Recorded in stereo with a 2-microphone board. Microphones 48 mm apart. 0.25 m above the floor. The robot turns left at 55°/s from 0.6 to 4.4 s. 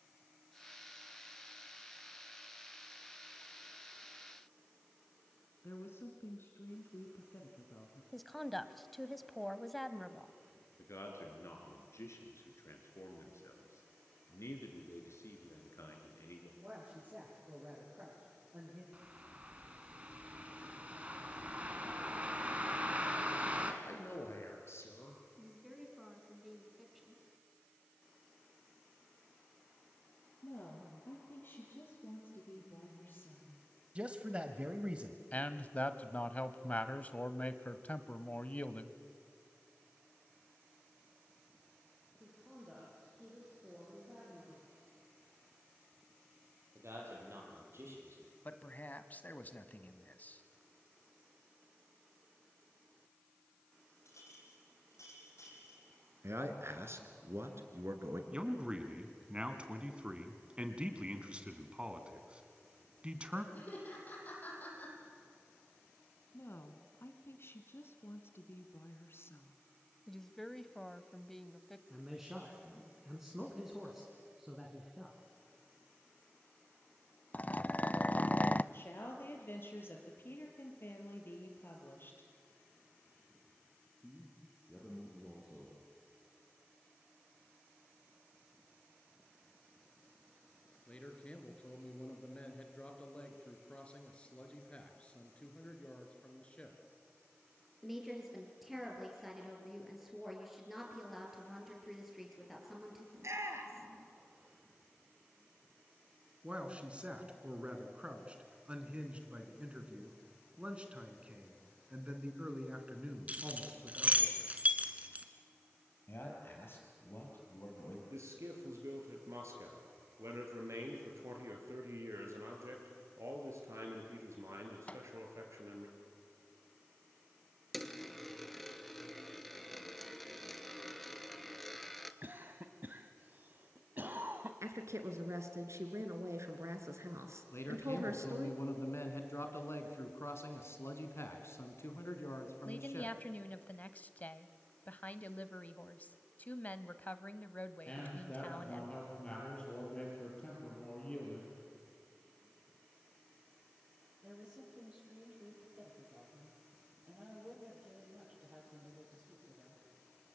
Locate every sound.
5.6 s a woman speaking: 55° left (ahead or behind), 2 m
8.1 s a woman speaking: 5° left (ahead or behind), 1.3 m
10.8 s a man speaking: 70° left (ahead or behind), 4.5 m
16.6 s a man speaking: 25° right (ahead or behind), 6.5 m
18.9 s a bird: 30° right (ahead or behind), 2.5 m
23.8 s a man speaking: 60° left (ahead or behind), 5 m
25.4 s a woman speaking: centre (ahead or behind), 3 m
30.4 s a woman speaking: 45° left (ahead or behind), 5 m
34.0 s a man speaking: 25° right (ahead or behind), 1.4 m
35.3 s a man speaking: 30° left (ahead or behind), 1.2 m
42.2 s a woman speaking: 15° right (ahead or behind), 8 m
46.8 s a man speaking: 65° right (ahead or behind), 8 m
48.5 s a man speaking: 35° left (ahead or behind), 1.5 m
54.0 s a clink: 85° left, 7 m
56.2 s a man speaking: 60° right (ahead or behind), 3 m
58.3 s a man speaking: 20° right (ahead or behind), 2.5 m
63.5 s laughter: 35° left (ahead or behind), 9 m
66.3 s a woman speaking: 55° left (ahead or behind), 2.5 m
70.1 s a woman speaking: 10° left (ahead or behind), 1.1 m
71.9 s a man speaking: 5° right (ahead or behind), 2.5 m
77.3 s a zipper: 30° left (ahead or behind), 0.5 m
78.7 s a woman speaking: 45° left (ahead or behind), 5 m
84.0 s a man speaking: 15° right (ahead or behind), 5.5 m
90.9 s a man speaking: 20° left (ahead or behind), 3.5 m
97.8 s a woman speaking: centre (ahead or behind), 5 m
103.1 s a shout: 75° right (ahead or behind), 4 m
106.4 s a man speaking: 25° right (ahead or behind), 3 m
113.3 s keys jangling: 25° right (ahead or behind), 1.9 m
116.1 s a man speaking: 50° left (ahead or behind), 6.5 m
118.1 s a man speaking: 75° right (ahead or behind), 5 m
124.9 s a microwave: 25° left (ahead or behind), 1.2 m
127.7 s a dropped coin: centre (ahead or behind), 1.1 m
132.2 s a cough: 40° right (ahead or behind), 1.3 m
134.6 s a woman speaking: 70° right (ahead or behind), 3 m
137.5 s a man speaking: 60° left (ahead or behind), 3 m
142.7 s a woman speaking: 35° left (ahead or behind), 1.1 m
147.8 s a man speaking: 20° left (ahead or behind), 6 m
154.2 s a woman speaking: 25° right (ahead or behind), 8 m